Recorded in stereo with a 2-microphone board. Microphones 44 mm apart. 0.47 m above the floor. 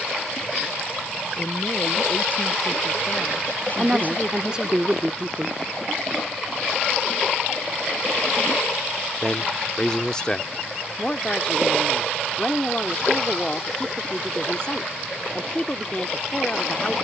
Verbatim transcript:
In May eighteen fifty-five, another event has to do with be complete. Then, raising his step. More guards were running, running along the foot of the wall to keep the fugitives in sight, and people began to pour out of the house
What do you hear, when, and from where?
1.4 s a woman speaking: 40° left (ahead or behind)
3.8 s a woman speaking: 20° right (ahead or behind)
9.2 s a man speaking: 20° left (ahead or behind)
11.0 s a woman speaking: 25° left (ahead or behind)